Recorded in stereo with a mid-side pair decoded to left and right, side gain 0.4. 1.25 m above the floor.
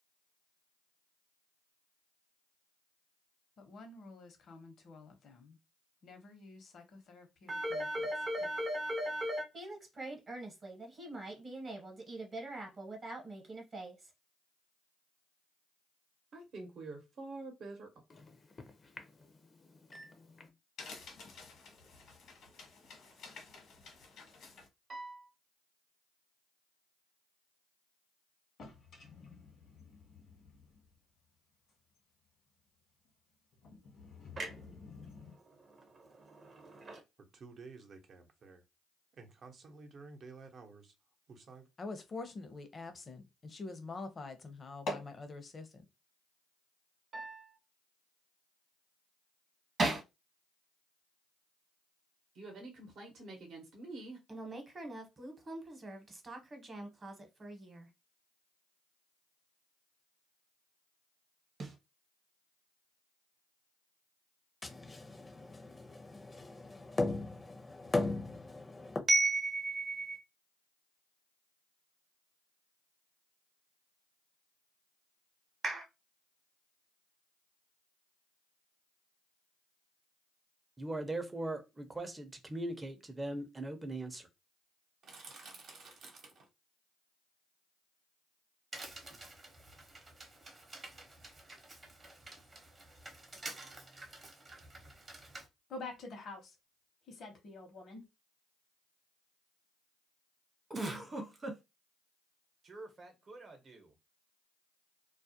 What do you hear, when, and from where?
3.6 s a woman speaking: 60° left, 0.8 m
7.5 s a phone ringing: 40° right, 1.0 m
9.5 s a woman speaking: 50° right, 1.0 m
16.3 s a woman speaking: 65° right, 0.8 m
18.1 s a microwave: 30° left, 0.5 m
20.8 s a crack: 70° left, 1.1 m
24.9 s a piano: 35° right, 0.8 m
28.6 s a drawer: 65° left, 1.1 m
34.4 s a clunk: 50° right, 0.9 m
37.2 s a man speaking: 60° right, 0.7 m
41.8 s a woman speaking: 35° left, 0.6 m
44.9 s hammering: 70° left, 1.1 m
47.1 s a piano: 45° right, 0.9 m
49.8 s hammering: 45° right, 1.1 m
52.4 s a woman speaking: 65° right, 0.8 m
54.3 s a woman speaking: 40° right, 0.9 m
61.6 s a snare drum: 55° right, 1.0 m
64.6 s tapping: 20° left, 0.6 m
69.1 s a chime: 15° right, 0.5 m
75.6 s a clap: 45° right, 1.1 m
80.8 s a man speaking: 25° right, 0.6 m
85.0 s crushing: 70° right, 0.9 m
88.7 s a crack: 35° right, 0.8 m
95.7 s a woman speaking: 55° left, 0.8 m
100.7 s a giggle: 40° right, 1.1 m
102.6 s a man speaking: 50° right, 0.8 m